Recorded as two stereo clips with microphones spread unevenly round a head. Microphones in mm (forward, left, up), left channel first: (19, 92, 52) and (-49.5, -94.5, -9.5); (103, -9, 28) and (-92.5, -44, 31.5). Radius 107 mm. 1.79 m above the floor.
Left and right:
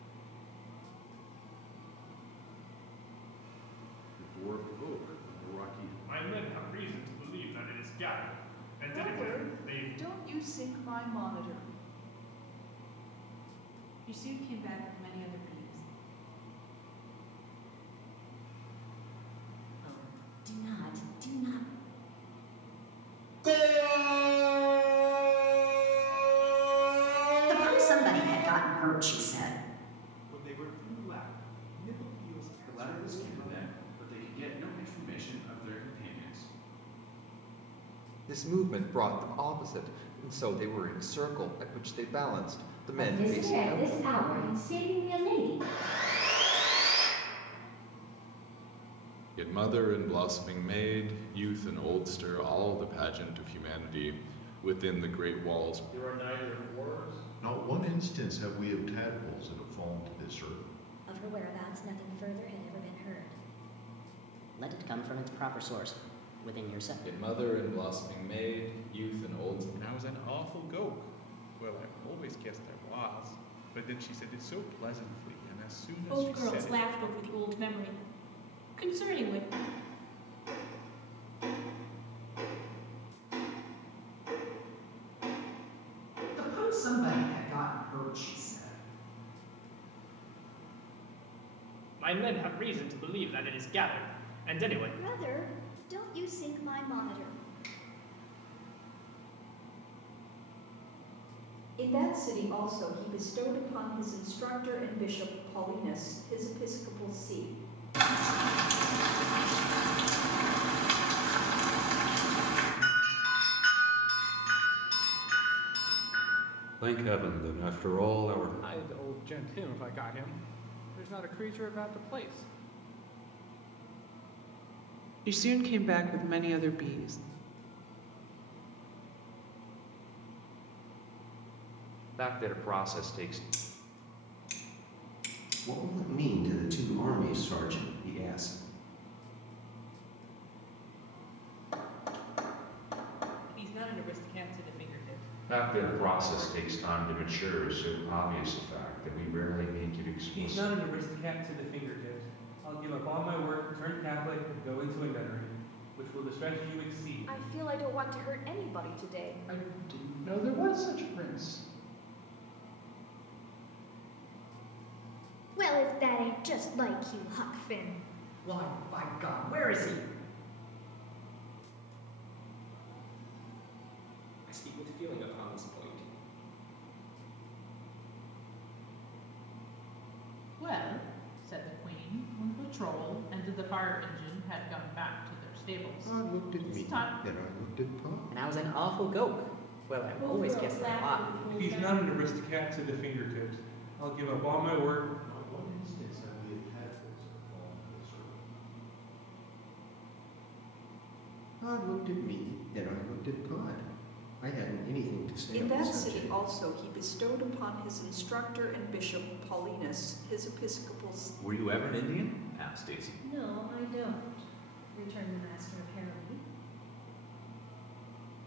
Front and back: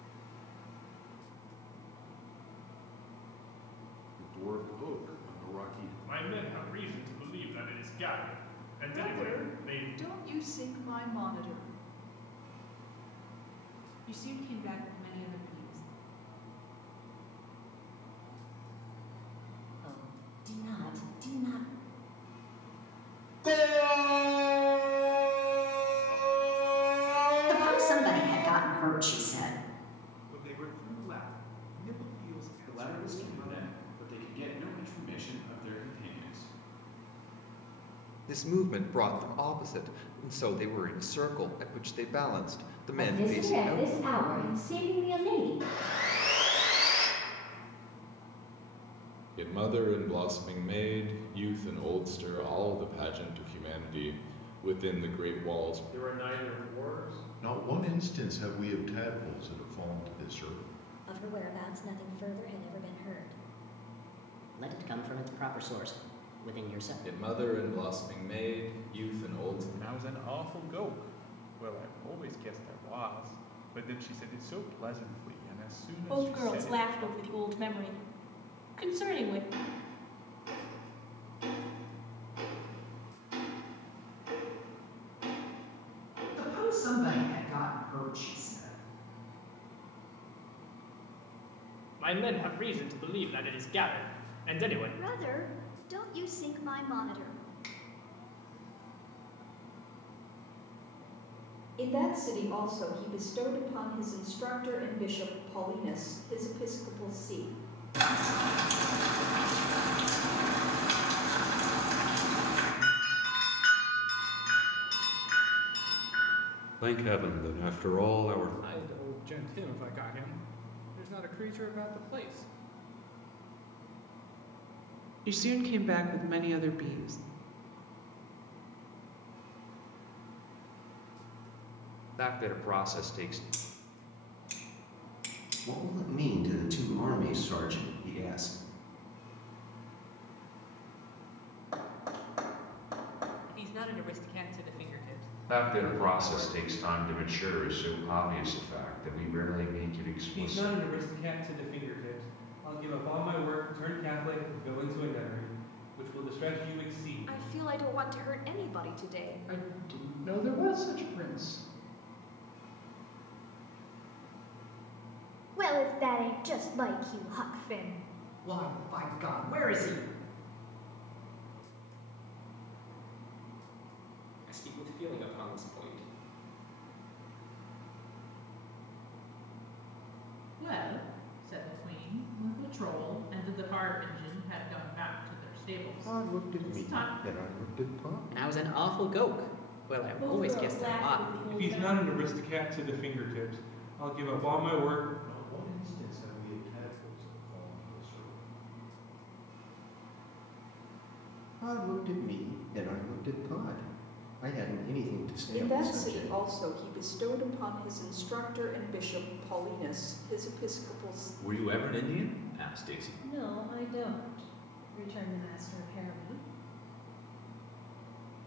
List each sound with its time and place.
4.2 s a man speaking: 95° left, 1.1 m
6.1 s a man speaking: 45° left, 1.6 m
8.9 s a woman speaking: 15° right, 1.2 m
14.1 s a woman speaking: 20° right, 2.5 m
19.8 s a woman speaking: 90° left, 1.4 m
23.4 s a shout: 75° right, 1.3 m
27.5 s a woman speaking: 55° right, 1.7 m
30.3 s a man speaking: straight ahead, 2 m
32.7 s a man speaking: 45° right, 1.9 m
38.3 s a woman speaking: 30° right, 0.5 m
43.0 s a woman speaking: 70° right, 2.5 m
45.6 s sawing: 5° left, 2 m
49.4 s a man speaking: 120° right, 0.6 m
55.9 s a man speaking: 15° left, 1.3 m
57.4 s a man speaking: 55° left, 1.0 m
61.1 s a woman speaking: 50° right, 0.9 m
64.6 s a man speaking: 175° left, 0.6 m
67.0 s a man speaking: 95° left, 0.9 m
69.8 s a man speaking: 110° left, 0.5 m
76.1 s a woman speaking: 85° right, 1.5 m
79.5 s ticking: 165° left, 0.6 m
86.4 s a woman speaking: 35° left, 3 m
92.0 s a man speaking: 45° right, 0.7 m
95.0 s a woman speaking: 30° left, 0.7 m
97.6 s a finger snap: 45° left, 1.5 m
101.8 s a woman speaking: 75° right, 1.1 m
107.9 s frying: 175° right, 1.3 m
112.8 s a doorbell: 40° left, 2.5 m
116.8 s a man speaking: 40° right, 0.5 m
118.6 s a man speaking: 145° left, 0.5 m
125.3 s a woman speaking: 150° right, 0.5 m
132.2 s a man speaking: straight ahead, 0.6 m
133.5 s scissors: 90° left, 1.0 m
135.7 s a man speaking: 10° left, 2 m
141.7 s tapping: 120° left, 1.2 m
143.5 s a man speaking: 15° left, 0.8 m
145.5 s a man speaking: 20° left, 1.9 m
150.3 s a man speaking: 30° right, 0.9 m
157.3 s a woman speaking: straight ahead, 0.7 m
159.5 s a woman speaking: 15° right, 2 m
165.6 s a woman speaking: 110° left, 0.6 m
168.4 s a man speaking: 35° left, 3 m
174.5 s a man speaking: 20° right, 3.5 m
180.6 s a woman speaking: 160° left, 1.2 m
186.1 s a man speaking: 90° left, 0.6 m
188.3 s a man speaking: 25° right, 0.7 m
190.2 s a woman speaking: 30° right, 3.5 m
191.5 s a man speaking: 75° right, 2.5 m
195.3 s a man speaking: 10° right, 3 m
201.6 s a man speaking: 70° left, 1.3 m
205.5 s a woman speaking: 110° right, 0.9 m
211.4 s a man speaking: 55° left, 0.7 m
213.2 s a woman speaking: 50° right, 0.8 m